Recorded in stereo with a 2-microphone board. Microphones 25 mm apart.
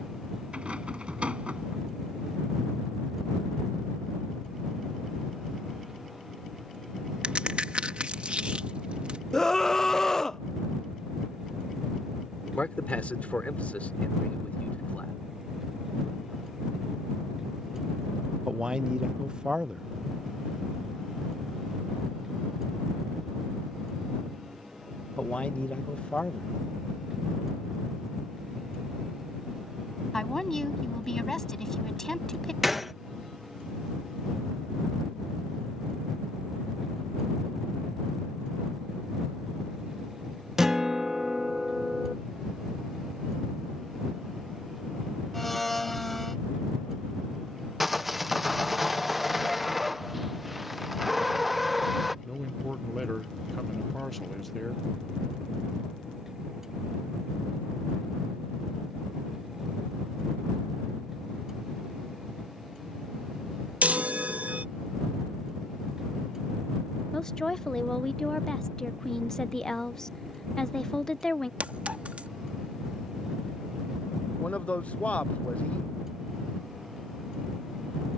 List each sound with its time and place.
0.5 s a rattle: 50° right (ahead or behind)
7.2 s a crack: 50° right (ahead or behind)
9.3 s a scream: 25° left (ahead or behind)
12.6 s a man speaking: 85° left
18.4 s a man speaking: 35° right (ahead or behind)
25.2 s a man speaking: 60° left (ahead or behind)
30.1 s a woman speaking: 20° left (ahead or behind)
32.6 s a gunshot: 5° right (ahead or behind)
40.6 s a guitar: 20° right (ahead or behind)
45.3 s a blender: 10° left (ahead or behind)
47.8 s sawing: 5° right (ahead or behind)
52.2 s a man speaking: 5° left (ahead or behind)
63.8 s a chime: 75° right (ahead or behind)
67.1 s a woman speaking: 30° left (ahead or behind)
71.6 s a clink: 70° right (ahead or behind)
74.4 s a man speaking: 70° left (ahead or behind)